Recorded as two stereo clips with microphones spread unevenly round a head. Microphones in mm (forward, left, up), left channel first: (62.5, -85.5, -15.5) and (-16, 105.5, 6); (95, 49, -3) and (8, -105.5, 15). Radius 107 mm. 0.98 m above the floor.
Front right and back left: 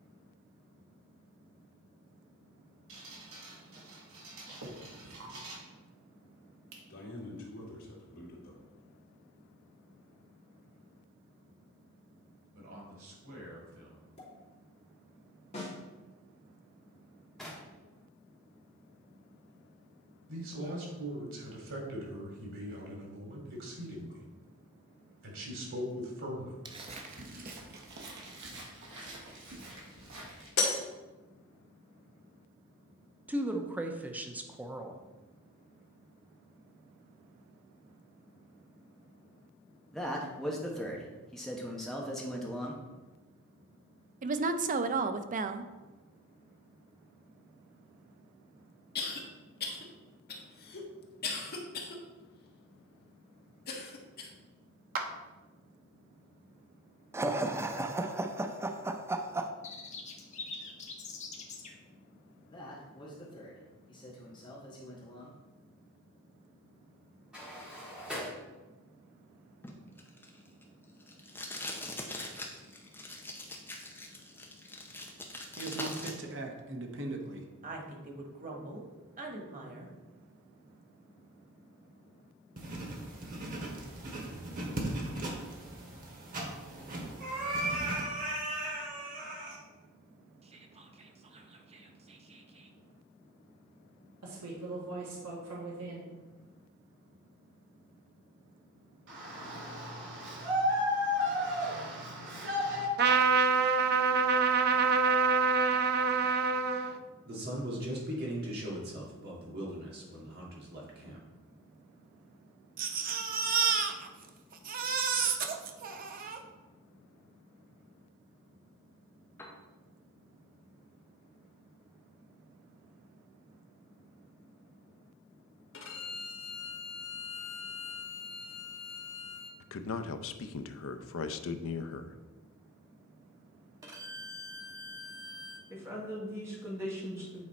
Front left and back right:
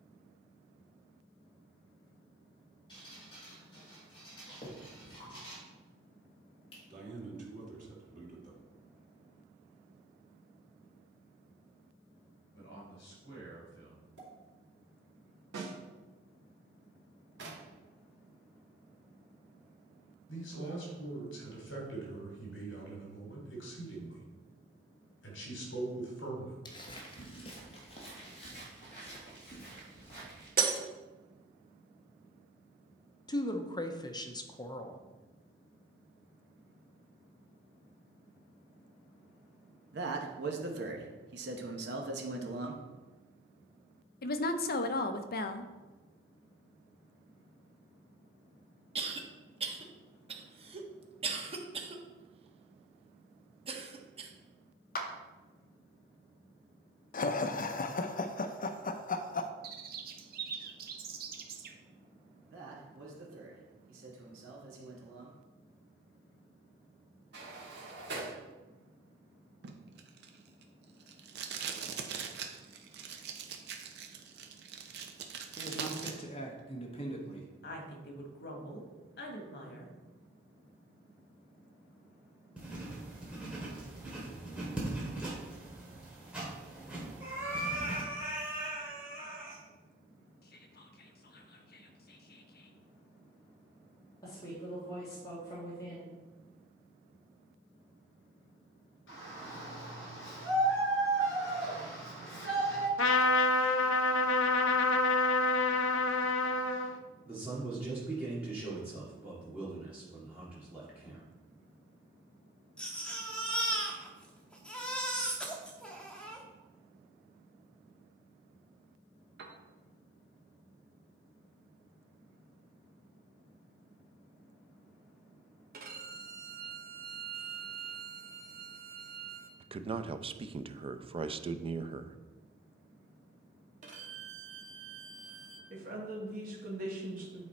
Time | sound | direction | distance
2.9 | dripping | 130° left | 2.5 m
4.6 | a finger snap | 120° left | 1.4 m
6.9 | a man speaking | 80° right | 2 m
12.6 | a man speaking | 100° left | 3.5 m
14.2 | a pop | 130° right | 3 m
15.5 | a snare drum | 125° right | 2.5 m
17.4 | knocking | 155° right | 1.2 m
20.3 | a man speaking | 90° left | 2.5 m
26.6 | footsteps | 105° left | 1.0 m
30.6 | breaking glass | 90° right | 1.5 m
33.3 | a woman speaking | 25° left | 0.7 m
39.9 | a man speaking | 155° right | 1.1 m
44.2 | a woman speaking | 65° left | 0.6 m
49.0 | a cough | 70° right | 1.3 m
55.0 | a clap | 75° left | 0.9 m
57.1 | laughter | 35° left | 0.5 m
59.6 | a bird | 110° right | 0.9 m
62.5 | a man speaking | 135° right | 2 m
67.3 | a sliding door | 160° right | 2 m
69.6 | tape being pulled | 145° right | 0.7 m
75.6 | a man speaking | 110° left | 1.1 m
77.6 | a woman speaking | 65° left | 1.4 m
82.6 | writing | 160° left | 1.3 m
87.2 | a cat meowing | 165° left | 1.9 m
90.4 | whispering | 55° left | 1.0 m
94.2 | a woman speaking | 135° left | 1.5 m
99.1 | a shout | 85° left | 3 m
103.0 | a trumpet | 75° left | 0.5 m
107.2 | a man speaking | 155° left | 2 m
112.8 | a baby crying | 150° left | 0.7 m
119.4 | a piano | 140° right | 0.9 m
125.7 | a violin | 90° right | 1.2 m
129.6 | a man speaking | 60° right | 0.5 m
133.8 | a violin | 175° right | 0.8 m
135.7 | a woman speaking | 165° right | 1.6 m